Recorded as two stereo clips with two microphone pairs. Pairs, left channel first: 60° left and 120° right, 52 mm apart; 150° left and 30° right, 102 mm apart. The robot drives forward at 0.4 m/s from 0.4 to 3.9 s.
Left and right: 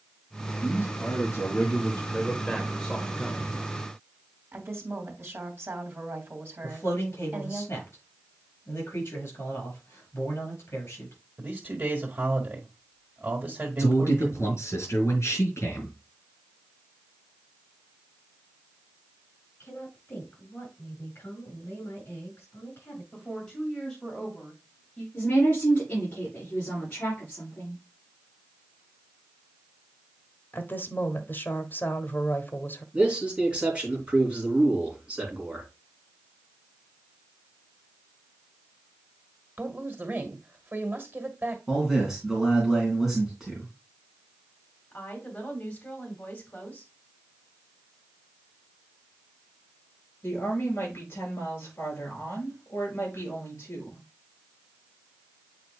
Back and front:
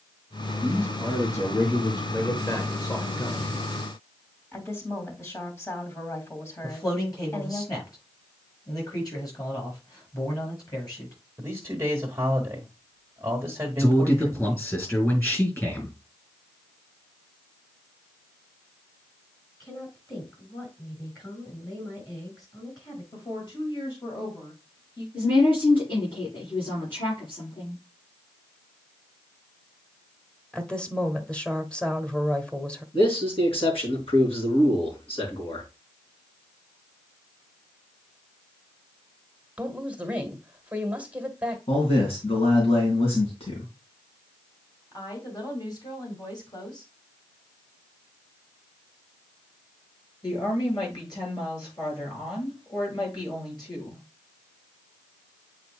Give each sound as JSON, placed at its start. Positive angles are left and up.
{"t": 0.6, "sound": "a man speaking", "azimuth_deg": 85, "distance_m": 4.5}
{"t": 2.1, "sound": "a man speaking", "azimuth_deg": 115, "distance_m": 1.4}
{"t": 4.5, "sound": "a woman speaking", "azimuth_deg": -155, "distance_m": 2.5}
{"t": 6.6, "sound": "a man speaking", "azimuth_deg": 100, "distance_m": 5.5}
{"t": 11.4, "sound": "a man speaking", "azimuth_deg": -85, "distance_m": 1.3}
{"t": 13.8, "sound": "a man speaking", "azimuth_deg": 85, "distance_m": 4.0}
{"t": 19.6, "sound": "a woman speaking", "azimuth_deg": 100, "distance_m": 5.5}
{"t": 23.1, "sound": "a woman speaking", "azimuth_deg": 130, "distance_m": 2.0}
{"t": 25.1, "sound": "a woman speaking", "azimuth_deg": 115, "distance_m": 5.5}
{"t": 30.5, "sound": "a woman speaking", "azimuth_deg": 75, "distance_m": 1.1}
{"t": 32.9, "sound": "a man speaking", "azimuth_deg": 170, "distance_m": 3.0}
{"t": 39.6, "sound": "a woman speaking", "azimuth_deg": -100, "distance_m": 1.8}
{"t": 41.7, "sound": "a man speaking", "azimuth_deg": 155, "distance_m": 3.0}
{"t": 44.9, "sound": "a woman speaking", "azimuth_deg": 115, "distance_m": 2.5}
{"t": 50.2, "sound": "a woman speaking", "azimuth_deg": 105, "distance_m": 6.5}